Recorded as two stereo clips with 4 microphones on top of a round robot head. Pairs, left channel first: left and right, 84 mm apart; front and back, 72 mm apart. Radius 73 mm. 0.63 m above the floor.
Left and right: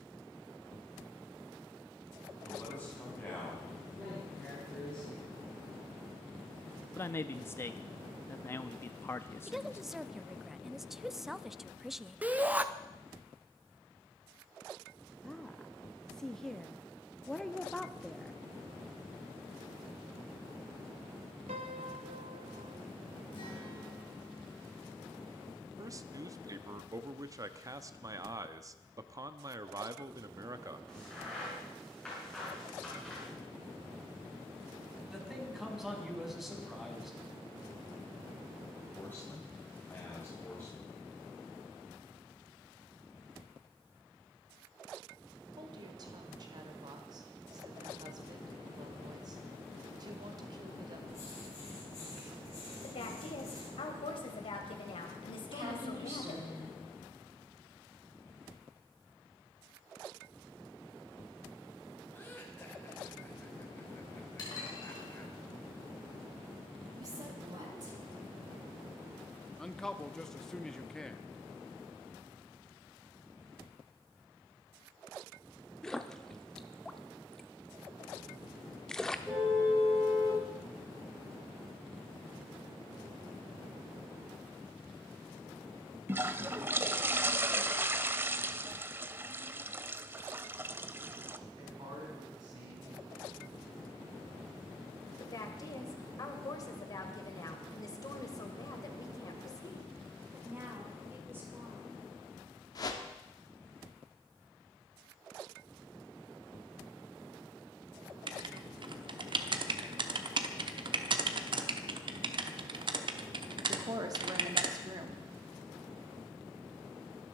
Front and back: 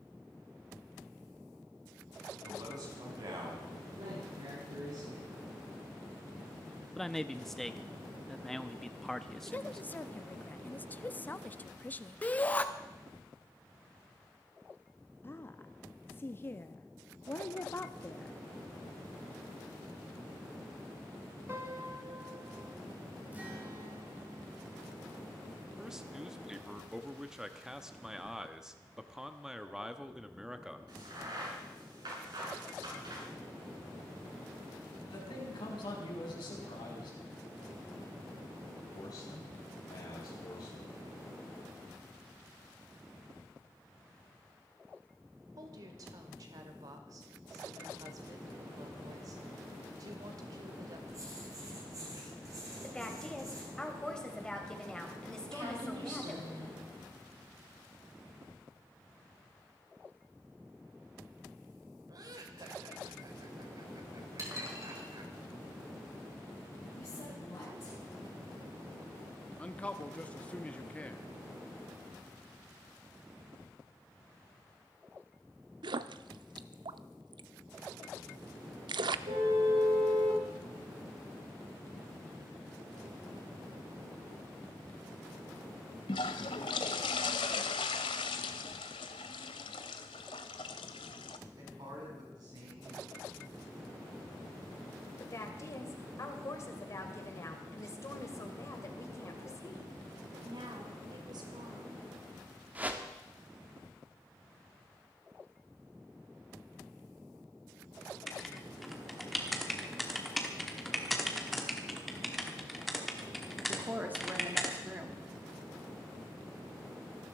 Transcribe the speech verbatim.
Let us come down. But I may be mistaken. That may only be the part he assumes. He doesn't deserve your regret and is too selfish to appreciate it. What? Ah, see here. What are you about there? First newspaper over which I cast my eyes upon my arrival in America. The thing comes on you as a surprise. Horseman as horseman. Hold your tongue, chatterbox, said her husband in a low voice. Do you want to kill the devil? The fact is, our horse is about given out, and this castle is so. You said what? Uncouple just as soon as you can. The fact is, our horse is about given out, and the storm is so bad that we can't proceed. Now, make the storm. The chorus were in the next room.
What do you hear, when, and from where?
2.5 s a man speaking: 160° left, 6 m
3.9 s a man speaking: 170° left, 8 m
7.0 s a man speaking: 80° left, 0.6 m
9.5 s a woman speaking: 5° right, 0.6 m
12.2 s a shout: 35° right, 0.8 m
15.2 s a woman speaking: 10° left, 0.7 m
21.5 s a piano: 110° right, 0.8 m
23.3 s a guitar: 115° left, 4.5 m
25.8 s a man speaking: 100° right, 1.0 m
30.9 s a crack: 170° left, 7.5 m
35.1 s a man speaking: 5° right, 5 m
38.9 s a man speaking: 25° left, 3 m
45.6 s a woman speaking: 135° right, 2 m
51.1 s writing: 150° left, 8 m
52.8 s a woman speaking: 80° left, 3 m
55.4 s a woman speaking: 145° right, 7 m
62.1 s laughter: 160° left, 3 m
64.4 s dishes clattering: 140° left, 4.5 m
66.9 s a woman speaking: 50° right, 9 m
69.6 s a man speaking: 20° left, 0.8 m
75.8 s a splash: 175° left, 0.6 m
79.3 s a car horn: 175° right, 4.5 m
86.1 s a toilet flushing: 30° right, 0.6 m
91.5 s a man speaking: 140° right, 5.5 m
95.2 s a woman speaking: 45° left, 3 m
100.3 s a woman speaking: 155° right, 3 m
102.8 s a whoosh: 120° left, 1.8 m
108.3 s writing: 85° right, 1.2 m
113.7 s a woman speaking: 115° right, 1.8 m